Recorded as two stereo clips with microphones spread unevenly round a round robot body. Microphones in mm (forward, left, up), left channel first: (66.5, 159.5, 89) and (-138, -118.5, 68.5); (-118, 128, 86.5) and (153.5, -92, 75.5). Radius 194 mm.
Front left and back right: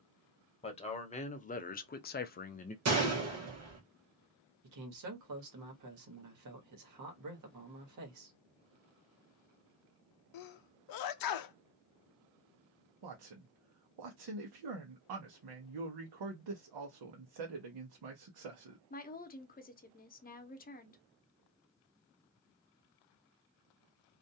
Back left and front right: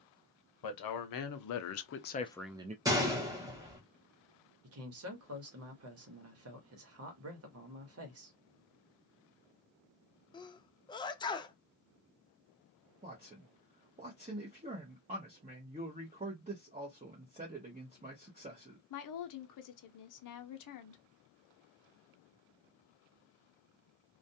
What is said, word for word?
But our man of letters quit ciphering the new... He came so close to my person that I felt his hot breath upon my face. Watson, Watson, if you're an honest man, you'll record this also and set it against my successes. My old inquisitiveness now returned.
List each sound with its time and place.
0.6 s a man speaking: 130° left, 1.1 m; by 2.8 s 5° right, 0.5 m
2.9 s a gunshot: 115° right, 1.1 m
4.6 s a man speaking: 90° right, 1.2 m
10.3 s a sneeze: 65° left, 0.6 m
13.0 s a man speaking: 110° right, 0.8 m
18.9 s a woman speaking: 120° left, 0.8 m